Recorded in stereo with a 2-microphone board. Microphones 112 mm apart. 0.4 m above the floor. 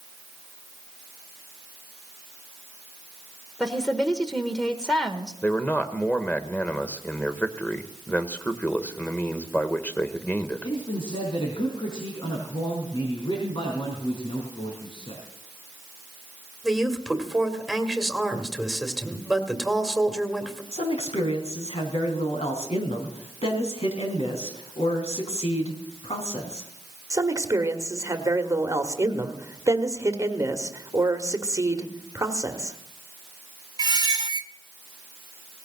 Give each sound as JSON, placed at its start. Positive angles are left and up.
{"t": 3.6, "sound": "a woman speaking", "side_deg": 5, "distance_m": 1.0}
{"t": 5.4, "sound": "a man speaking", "side_deg": 15, "distance_m": 1.1}
{"t": 10.6, "sound": "a man speaking", "side_deg": 50, "distance_m": 4.0}
{"t": 16.6, "sound": "a man speaking", "side_deg": 0, "distance_m": 1.9}
{"t": 20.7, "sound": "a man speaking", "side_deg": 70, "distance_m": 4.0}
{"t": 27.1, "sound": "a man speaking", "side_deg": -30, "distance_m": 1.5}
{"t": 33.8, "sound": "a squeak", "side_deg": -40, "distance_m": 0.6}